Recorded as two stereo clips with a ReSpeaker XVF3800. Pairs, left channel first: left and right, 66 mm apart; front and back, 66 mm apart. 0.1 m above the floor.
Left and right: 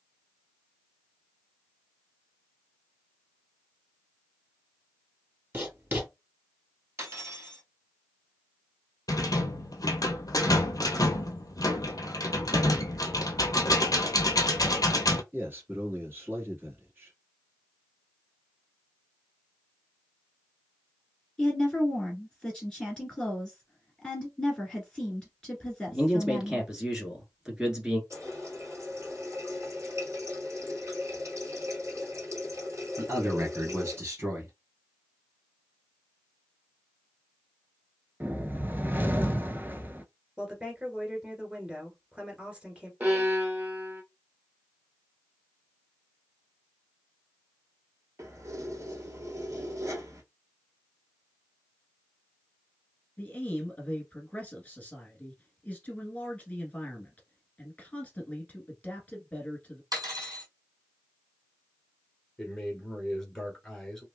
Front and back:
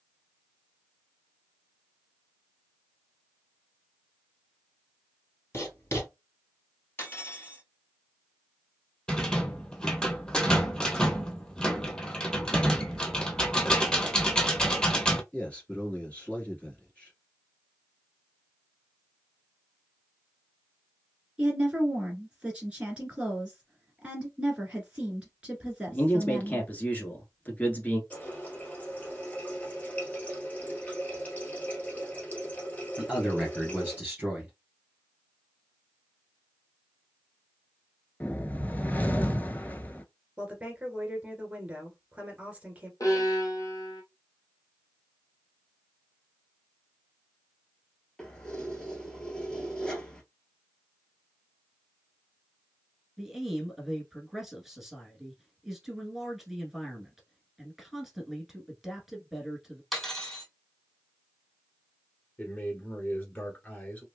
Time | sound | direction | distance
5.5 | writing | 40° right | 2 m
7.0 | cutlery clinking | 50° right | 1.5 m
9.1 | a rattle | 75° left | 0.6 m
15.3 | a man speaking | 60° right | 1.7 m
21.4 | a woman speaking | 140° left | 1.6 m
25.9 | a man speaking | 20° right | 1.2 m
28.1 | a running tap | 60° right | 1.5 m
33.0 | a man speaking | 115° right | 1.5 m
38.2 | a whoosh | 50° right | 0.5 m
40.4 | a woman speaking | 140° right | 1.3 m
43.0 | a violin | 25° right | 1.2 m
48.2 | keys jangling | 75° right | 1.2 m
53.2 | a man speaking | 100° left | 1.1 m
59.9 | cutlery clinking | 85° right | 1.8 m
62.4 | a man speaking | 15° left | 1.5 m